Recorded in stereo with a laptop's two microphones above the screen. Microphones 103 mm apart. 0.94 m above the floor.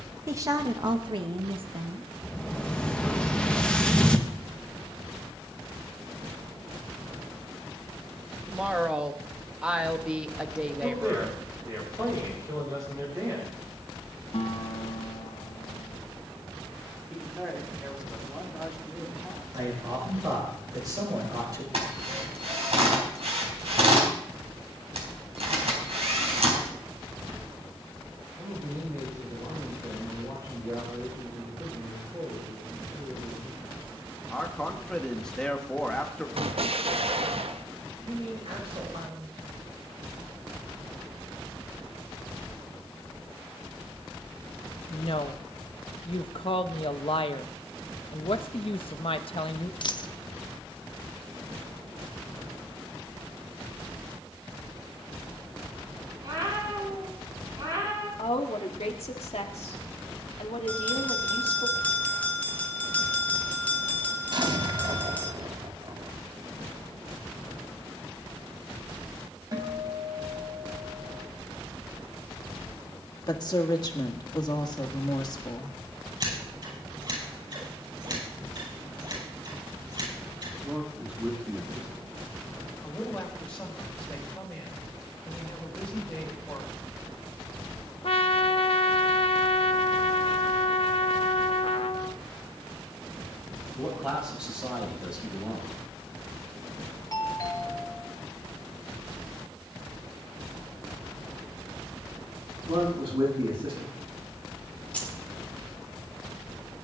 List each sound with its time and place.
0.3 s a woman speaking: 25° right (ahead or behind), 1.0 m; by 2.1 s 60° right (ahead or behind), 1.4 m
2.2 s an explosion: 10° left (ahead or behind), 0.7 m
8.5 s a woman speaking: 10° right (ahead or behind), 0.8 m
10.8 s a man speaking: 30° right (ahead or behind), 6 m
14.3 s a guitar: 75° left (ahead or behind), 3 m
17.1 s a man speaking: 5° right (ahead or behind), 3 m
19.5 s a man speaking: 40° right (ahead or behind), 5 m
21.7 s a drill: 80° right, 4 m
28.4 s a man speaking: 30° right (ahead or behind), 4.5 m
34.3 s a man speaking: 10° left (ahead or behind), 1.2 m
36.4 s an explosion: 65° right (ahead or behind), 0.6 m
38.0 s a woman speaking: 65° right (ahead or behind), 4 m
44.9 s a woman speaking: 60° left (ahead or behind), 0.8 m
49.8 s a dropped coin: 50° left (ahead or behind), 0.6 m
56.2 s a cat meowing: 40° right (ahead or behind), 3.5 m
58.2 s a woman speaking: 80° left, 1.7 m
60.7 s a bell: 15° left (ahead or behind), 0.8 m
64.3 s an explosion: 45° right (ahead or behind), 0.6 m
69.5 s a guitar: 40° right (ahead or behind), 3.5 m
73.3 s a woman speaking: 40° left (ahead or behind), 1.7 m
76.2 s scissors: 50° right (ahead or behind), 9 m
80.6 s a man speaking: 10° right (ahead or behind), 1.3 m
82.8 s a man speaking: 10° left (ahead or behind), 4.5 m
88.0 s a trumpet: 65° left (ahead or behind), 0.5 m
93.8 s a man speaking: 10° right (ahead or behind), 4.5 m
97.1 s a doorbell: 35° left (ahead or behind), 1.6 m
102.7 s a man speaking: 60° right (ahead or behind), 8.5 m
104.9 s keys jangling: 15° left (ahead or behind), 2.5 m